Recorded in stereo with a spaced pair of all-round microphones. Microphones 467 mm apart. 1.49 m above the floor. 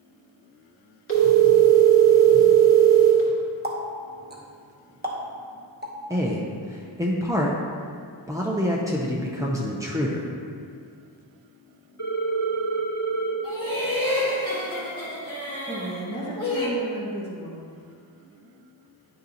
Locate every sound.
1.1 s a phone ringing: 25° left (ahead or behind), 1.9 m
3.6 s a running tap: 20° right (ahead or behind), 0.9 m
6.1 s a man speaking: 5° right (ahead or behind), 0.6 m
12.0 s a ringtone: 35° left (ahead or behind), 2.0 m
13.4 s laughter: 10° left (ahead or behind), 1.5 m
15.7 s a woman speaking: 20° left (ahead or behind), 1.6 m